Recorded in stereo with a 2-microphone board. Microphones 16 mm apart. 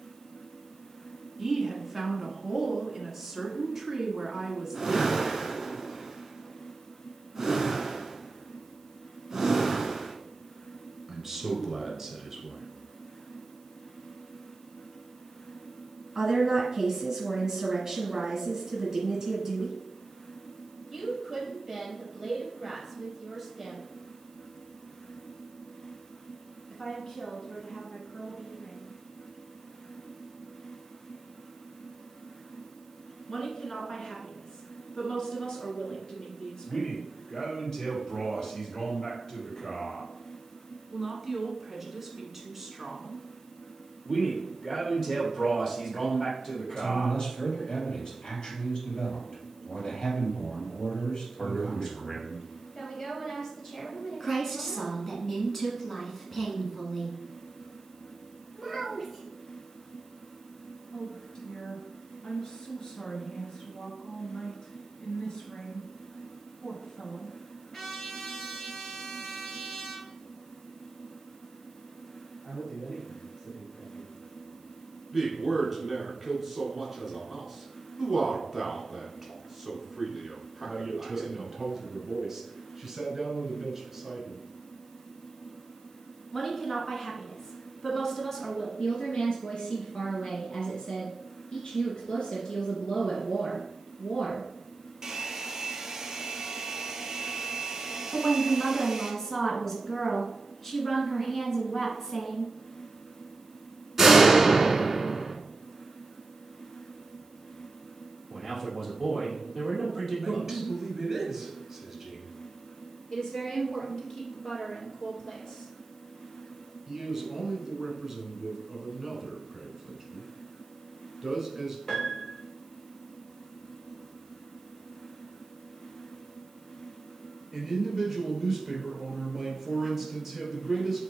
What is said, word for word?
He had found a hole in a certain tree where I was living. I'm so glad, said his wife. Are there not cases where insurrection rises to the dignity of duty? You couldn't bend a blade of grass with your stem. If I am killed, you are to have my pearl bead ring. Money cannot buy happiness, but most of us are willing to make the experiment. Minnie, go and tell Bryce he's gone back to the car. Will not the old prejudice be too strong? Winnie, go and tell Bryce he's gone back to the car. Unless further evidence actually is developed, or the heaven-born orders for Rose Grim. Shall we go and ask the chairwoman? Christ saw that men took life painfully. Mouse! Oh dear, I'm so sorry he has to walk all night in this rain. Poor fellow. I will do anything. Big words ne'er killed so much as a mouse. Who art thou that talks so freely of paradise? I get turned and talked to her voice. She sat down on the bench beside me. Money cannot buy happiness, but most of us are willing. The older man's voice seemed far away as it said, each new explosive deals a blow at war. War. But when her mother-in-law saw it was a girl, she wrung her hands and wept, saying, when Alfred was a boy, there were no printed books. I do believe it is, says Jean. It is very important to keep the butter in a cool place. He is only the representative of another, cried Fletcher. Does as... An individual newspaper owner might, for instance, have the greatest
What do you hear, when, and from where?
1.4 s a woman speaking: 10° right (ahead or behind), 1.1 m
4.7 s a whoosh: 30° right (ahead or behind), 1.6 m
11.1 s a man speaking: 15° right (ahead or behind), 1.7 m
16.1 s a woman speaking: 30° right (ahead or behind), 1.6 m
20.9 s a woman speaking: 10° right (ahead or behind), 3 m
26.7 s a woman speaking: 25° left (ahead or behind), 1.5 m
33.3 s a woman speaking: 40° left (ahead or behind), 2 m
36.6 s a man speaking: 40° left (ahead or behind), 3 m
40.9 s a woman speaking: 20° right (ahead or behind), 1.2 m
44.0 s a man speaking: 20° left (ahead or behind), 3.5 m
46.8 s a man speaking: 40° left (ahead or behind), 2.5 m
51.4 s a man speaking: 25° left (ahead or behind), 2.5 m
52.8 s a woman speaking: 35° left (ahead or behind), 3 m
54.2 s a woman speaking: 15° left (ahead or behind), 1.5 m
58.5 s a child speaking: 5° right (ahead or behind), 1.2 m
60.9 s a woman speaking: 50° left (ahead or behind), 2 m
67.7 s a trumpet: 25° left (ahead or behind), 3 m
72.4 s a man speaking: 25° left (ahead or behind), 3.5 m
75.1 s a man speaking: 5° right (ahead or behind), 1.9 m
80.7 s a man speaking: 20° right (ahead or behind), 1.8 m
86.3 s a woman speaking: 15° left (ahead or behind), 1.6 m
88.8 s a woman speaking: 40° left (ahead or behind), 1.6 m
95.0 s a hair dryer: 30° right (ahead or behind), 1.1 m
98.1 s a woman speaking: 20° left (ahead or behind), 2.0 m
104.0 s a door slam: 15° right (ahead or behind), 1.2 m
108.3 s a man speaking: 5° left (ahead or behind), 3.5 m
110.2 s a man speaking: 15° right (ahead or behind), 2.5 m
113.1 s a woman speaking: 35° left (ahead or behind), 2.5 m
116.9 s a man speaking: 25° right (ahead or behind), 1.4 m
121.9 s a piano: 30° left (ahead or behind), 1.9 m
127.5 s a man speaking: 5° right (ahead or behind), 2.5 m